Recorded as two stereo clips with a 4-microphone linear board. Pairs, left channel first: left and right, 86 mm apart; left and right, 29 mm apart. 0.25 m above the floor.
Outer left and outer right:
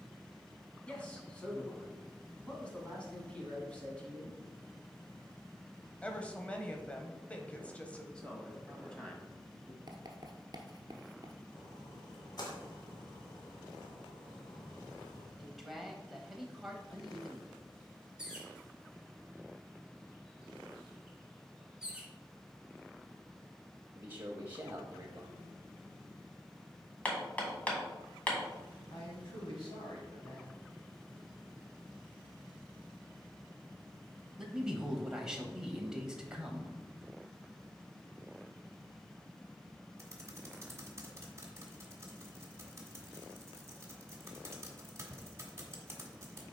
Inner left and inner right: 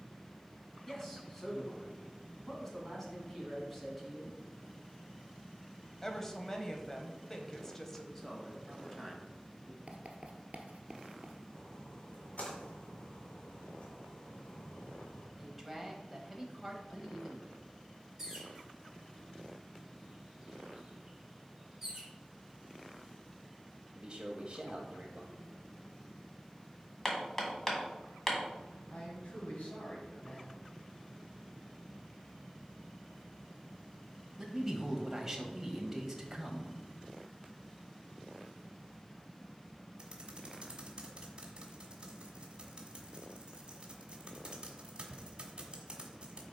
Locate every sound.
0.9 s a man speaking: 15° left (ahead or behind), 2.5 m
6.0 s a woman speaking: 15° left (ahead or behind), 1.0 m
8.2 s a man speaking: 10° left (ahead or behind), 1.8 m
9.9 s writing: 50° right (ahead or behind), 1.1 m
11.5 s a splash: 50° left (ahead or behind), 2 m
15.4 s a woman speaking: centre (ahead or behind), 1.0 m
18.2 s a bird: 10° right (ahead or behind), 2 m
23.9 s a man speaking: 25° right (ahead or behind), 1.1 m
27.1 s hammering: 15° left (ahead or behind), 1.8 m
28.9 s a man speaking: 50° left (ahead or behind), 2.0 m
34.4 s a man speaking: 10° right (ahead or behind), 1.0 m
40.0 s typing on a keyboard: 30° right (ahead or behind), 1.4 m